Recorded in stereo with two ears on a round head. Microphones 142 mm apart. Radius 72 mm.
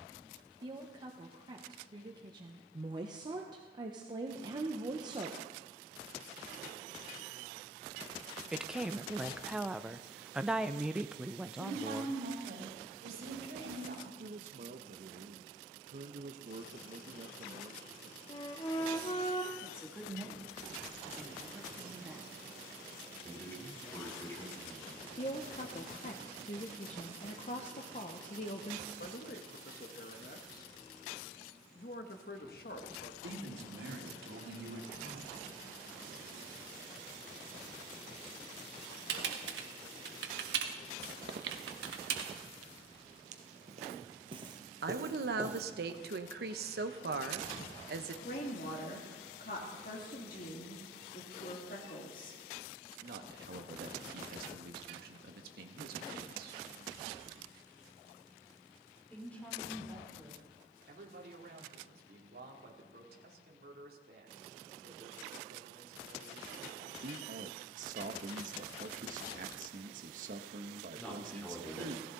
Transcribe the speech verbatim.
The old couple crept through the kitchen. Moissart? I exclaimed, and Moissart. It came at length, however, and I immediately went on board. That's a good name. The old couple crept through the kitchen and across the hall to the open space. You aren't afraid of sharks, are you? Even to marry will be retained. I would allow the state to increase so far as if rainwater caught the first of June with pure freckles. Not, however, that is the least mention of its being his opinions. In Charleston, everybody around him must be blah like a grotesque and murderous band. We all saw things like helpless accents of suffering by those in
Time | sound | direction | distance
0.6 | a woman speaking | 30° right (ahead or behind) | 1.3 m
2.7 | a woman speaking | 25° right (ahead or behind) | 1.0 m
8.5 | a woman speaking | 5° right (ahead or behind) | 0.6 m
11.6 | a woman speaking | 65° right (ahead or behind) | 7.5 m
14.1 | a man speaking | 45° right (ahead or behind) | 0.8 m
18.3 | a flute | 30° left (ahead or behind) | 1.1 m
19.6 | a woman speaking | 5° right (ahead or behind) | 1.5 m
23.2 | a man speaking | 15° left (ahead or behind) | 4.5 m
25.2 | a woman speaking | 45° left (ahead or behind) | 0.9 m
29.0 | a man speaking | 60° left (ahead or behind) | 1.1 m
33.2 | a man speaking | 80° right | 3 m
39.1 | typing on a keyboard | 80° right | 1.7 m
41.3 | breathing | 75° right (ahead or behind) | 1.0 m
43.3 | footsteps | 50° right (ahead or behind) | 1.7 m
44.8 | a woman speaking | 65° right (ahead or behind) | 1.1 m
48.2 | a woman speaking | 55° left (ahead or behind) | 2.5 m
53.0 | a man speaking | 60° right (ahead or behind) | 1.8 m
59.1 | a woman speaking | 10° left (ahead or behind) | 4 m
60.9 | a man speaking | 65° right (ahead or behind) | 3 m
67.0 | a man speaking | 50° right (ahead or behind) | 1.1 m
71.0 | a man speaking | 10° left (ahead or behind) | 4 m